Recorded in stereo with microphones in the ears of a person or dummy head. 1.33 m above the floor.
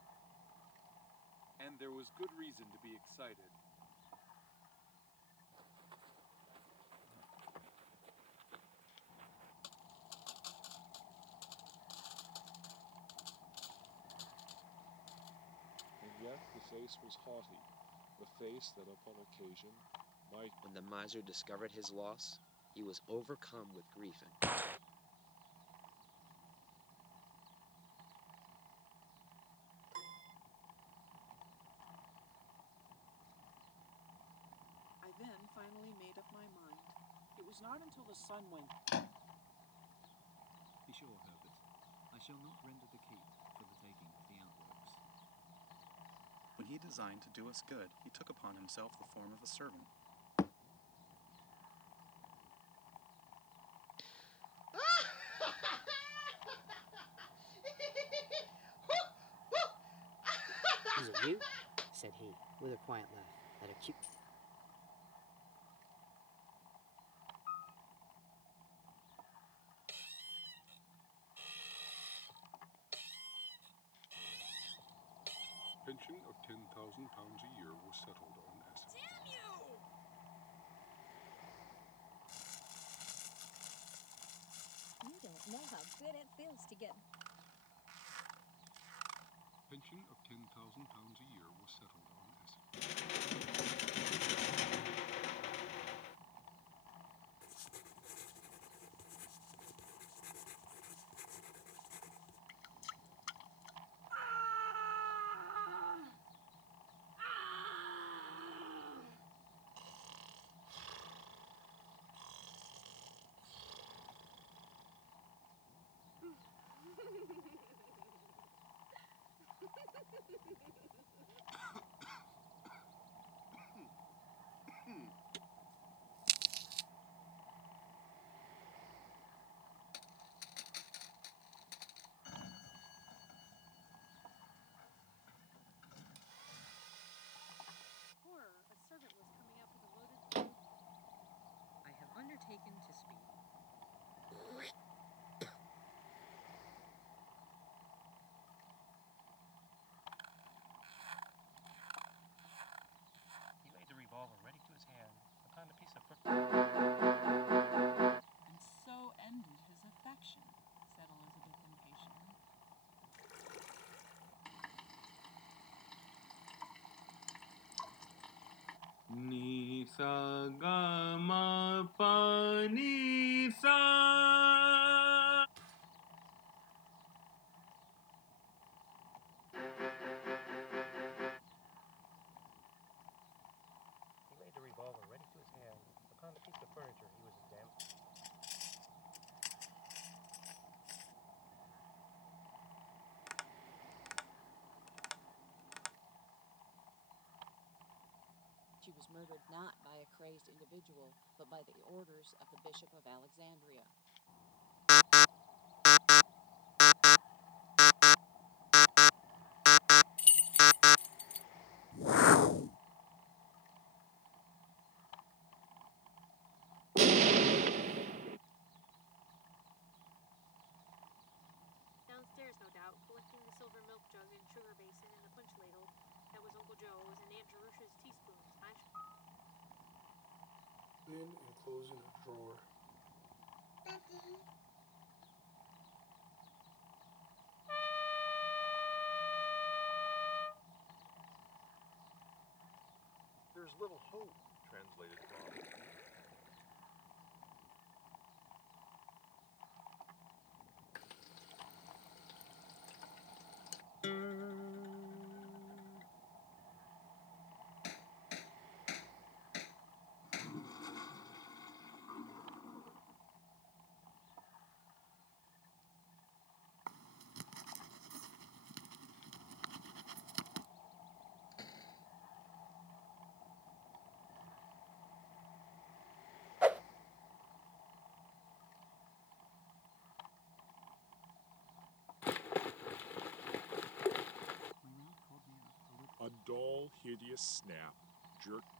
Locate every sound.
1.6 s a man speaking: 15° right (ahead or behind)
5.5 s running footsteps: 25° right (ahead or behind); by 9.5 s 45° right (ahead or behind)
9.6 s a dropped coin: 85° left
16.0 s a man speaking: 30° right (ahead or behind)
20.6 s a man speaking: 5° right (ahead or behind)
24.4 s a gunshot: 10° right (ahead or behind)
29.9 s a piano: 45° right (ahead or behind)
35.0 s a woman speaking: 70° left (ahead or behind)
37.4 s a woman speaking: 35° right (ahead or behind)
38.9 s a door slam: 70° left (ahead or behind)
40.9 s a man speaking: 40° right (ahead or behind)
46.6 s a man speaking: 80° right
50.4 s a thud: 15° left (ahead or behind)
54.0 s laughter: 5° left (ahead or behind)
61.0 s a man speaking: 40° right (ahead or behind)
64.0 s keys jangling: 65° left (ahead or behind)
67.5 s a piano: 50° left (ahead or behind)
69.9 s a squeak: 10° right (ahead or behind)
75.8 s a man speaking: 15° left (ahead or behind)
78.9 s a shout: 70° left (ahead or behind)
82.3 s crumpling: 50° left (ahead or behind)
85.0 s a woman speaking: 45° left (ahead or behind)
87.1 s a zipper: 75° right (ahead or behind)
89.7 s a man speaking: 5° left (ahead or behind)
92.7 s dishes clattering: 40° left (ahead or behind)
97.4 s writing: 55° left (ahead or behind)
102.5 s a running tap: 70° left (ahead or behind)
104.1 s a scream: 85° right
109.8 s snoring: 90° right
116.2 s laughter: 75° right (ahead or behind)
121.5 s a cough: 5° left (ahead or behind)
125.3 s a crack: 55° right (ahead or behind)
129.9 s a dropped coin: 55° left (ahead or behind)
132.2 s a sliding door: 80° left
136.2 s a hair dryer: 65° right (ahead or behind)
138.2 s a woman speaking: 45° left (ahead or behind)
140.3 s a door slam: 45° right (ahead or behind)
141.8 s a man speaking: 60° left (ahead or behind)
144.3 s throat clearing: centre (ahead or behind)
150.1 s a zipper: 30° right (ahead or behind)
153.6 s a man speaking: 5° right (ahead or behind)
156.2 s a violin: 25° right (ahead or behind)
158.5 s a woman speaking: 35° left (ahead or behind)
163.1 s a splash: 60° left (ahead or behind)
164.4 s a running tap: 5° left (ahead or behind)
169.1 s singing: 25° left (ahead or behind)
175.6 s a gunshot: 80° right
179.5 s a violin: 5° left (ahead or behind)
184.3 s a man speaking: 5° left (ahead or behind)
187.8 s cutlery clinking: 90° left
193.3 s tapping: centre (ahead or behind)
198.8 s a woman speaking: 25° right (ahead or behind)
204.9 s an alarm: 65° left (ahead or behind)
210.2 s keys jangling: 5° left (ahead or behind)
211.9 s a whoosh: 65° left (ahead or behind)
216.9 s an explosion: 45° right (ahead or behind)
222.1 s a woman speaking: 65° left (ahead or behind)
228.9 s a piano: centre (ahead or behind)
231.1 s a drawer: 20° right (ahead or behind)
233.8 s a child speaking: 85° left
237.7 s a trumpet: 10° left (ahead or behind)
243.6 s a man speaking: 15° left (ahead or behind)
245.1 s a splash: 10° left (ahead or behind)
250.9 s a running tap: 45° left (ahead or behind)
254.0 s a guitar: 45° left (ahead or behind)
257.8 s hammering: 65° left (ahead or behind)
260.2 s a toilet flushing: 20° left (ahead or behind)
266.9 s writing: 80° right
271.5 s a door slam: 25° left (ahead or behind)
276.6 s a whoosh: 10° right (ahead or behind)
282.2 s a rattle: 10° left (ahead or behind)
284.8 s a man speaking: 45° left (ahead or behind)
286.2 s a man speaking: 65° right (ahead or behind)